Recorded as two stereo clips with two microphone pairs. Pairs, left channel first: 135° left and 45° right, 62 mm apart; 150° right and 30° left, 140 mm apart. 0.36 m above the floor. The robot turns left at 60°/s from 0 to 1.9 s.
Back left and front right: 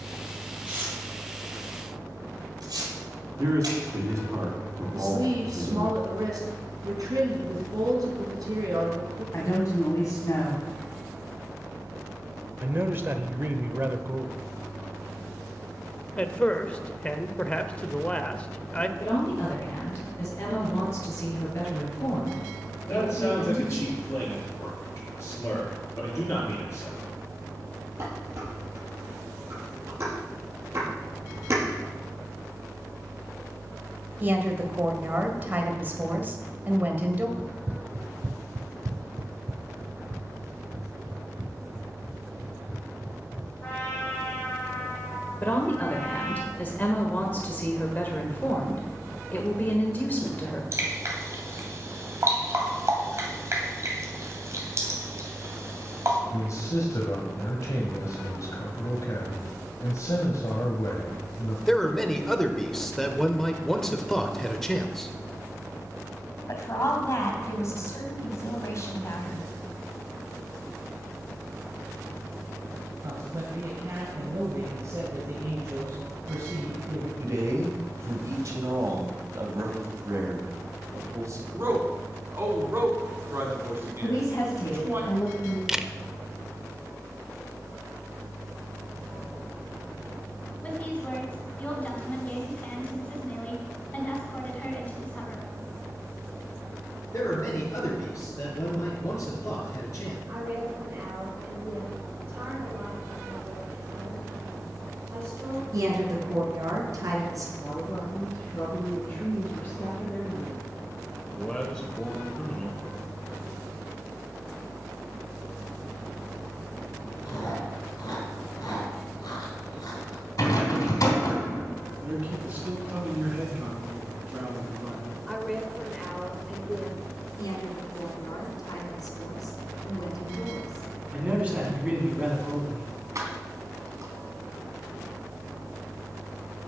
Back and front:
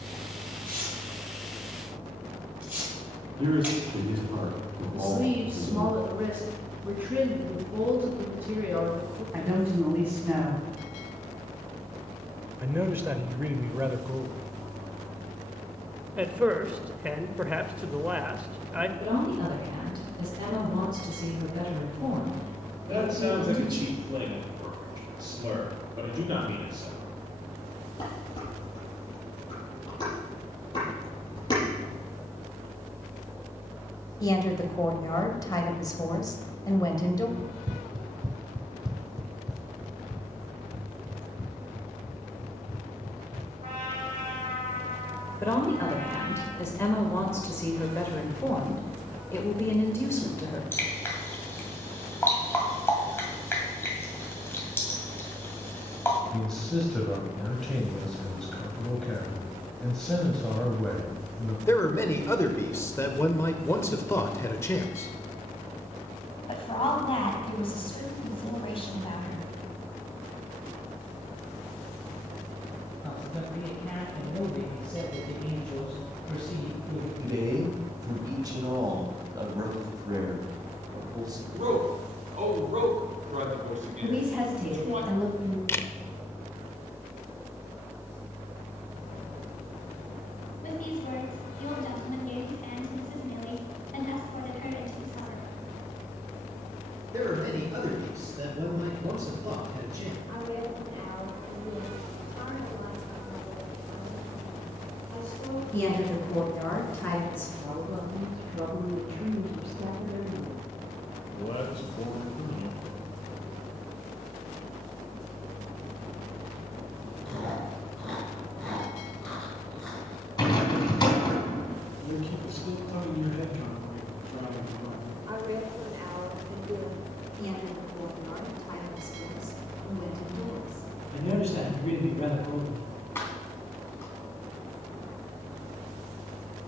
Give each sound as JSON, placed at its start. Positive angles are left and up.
{"t": 0.7, "sound": "tearing paper", "azimuth_deg": 25, "distance_m": 6.0}
{"t": 3.4, "sound": "a man speaking", "azimuth_deg": -15, "distance_m": 3.5}
{"t": 4.9, "sound": "a woman speaking", "azimuth_deg": -45, "distance_m": 4.5}
{"t": 9.3, "sound": "a man speaking", "azimuth_deg": 110, "distance_m": 2.0}
{"t": 12.6, "sound": "a man speaking", "azimuth_deg": -30, "distance_m": 1.0}
{"t": 16.2, "sound": "a man speaking", "azimuth_deg": 95, "distance_m": 0.8}
{"t": 19.0, "sound": "a woman speaking", "azimuth_deg": 90, "distance_m": 6.5}
{"t": 22.9, "sound": "a man speaking", "azimuth_deg": 90, "distance_m": 7.0}
{"t": 28.0, "sound": "dishes clattering", "azimuth_deg": -90, "distance_m": 6.5}
{"t": 34.2, "sound": "a woman speaking", "azimuth_deg": -95, "distance_m": 2.0}
{"t": 37.4, "sound": "running footsteps", "azimuth_deg": 20, "distance_m": 0.6}
{"t": 43.6, "sound": "a trumpet", "azimuth_deg": 80, "distance_m": 5.5}
{"t": 45.4, "sound": "a woman speaking", "azimuth_deg": 155, "distance_m": 1.5}
{"t": 50.7, "sound": "dripping", "azimuth_deg": -75, "distance_m": 2.5}
{"t": 56.3, "sound": "a man speaking", "azimuth_deg": 125, "distance_m": 1.7}
{"t": 61.7, "sound": "a man speaking", "azimuth_deg": -155, "distance_m": 1.1}
{"t": 66.5, "sound": "a woman speaking", "azimuth_deg": 165, "distance_m": 3.0}
{"t": 73.0, "sound": "a man speaking", "azimuth_deg": -70, "distance_m": 2.5}
{"t": 77.2, "sound": "a man speaking", "azimuth_deg": -25, "distance_m": 2.0}
{"t": 81.5, "sound": "a man speaking", "azimuth_deg": 5, "distance_m": 3.5}
{"t": 84.0, "sound": "a woman speaking", "azimuth_deg": 115, "distance_m": 2.0}
{"t": 85.7, "sound": "a camera shutter", "azimuth_deg": -115, "distance_m": 0.6}
{"t": 90.6, "sound": "a woman speaking", "azimuth_deg": -160, "distance_m": 2.5}
{"t": 97.1, "sound": "a man speaking", "azimuth_deg": 100, "distance_m": 6.0}
{"t": 100.3, "sound": "a woman speaking", "azimuth_deg": -95, "distance_m": 7.0}
{"t": 105.7, "sound": "a woman speaking", "azimuth_deg": -75, "distance_m": 4.5}
{"t": 107.6, "sound": "a woman speaking", "azimuth_deg": 70, "distance_m": 6.5}
{"t": 111.3, "sound": "a man speaking", "azimuth_deg": -155, "distance_m": 1.6}
{"t": 117.2, "sound": "chewing", "azimuth_deg": 125, "distance_m": 5.5}
{"t": 120.4, "sound": "a rattle", "azimuth_deg": 150, "distance_m": 3.5}
{"t": 122.0, "sound": "a man speaking", "azimuth_deg": -105, "distance_m": 4.0}
{"t": 125.3, "sound": "a woman speaking", "azimuth_deg": 45, "distance_m": 1.1}
{"t": 127.4, "sound": "a woman speaking", "azimuth_deg": 140, "distance_m": 3.0}
{"t": 131.1, "sound": "a man speaking", "azimuth_deg": -110, "distance_m": 4.0}
{"t": 133.2, "sound": "keys jangling", "azimuth_deg": -75, "distance_m": 2.5}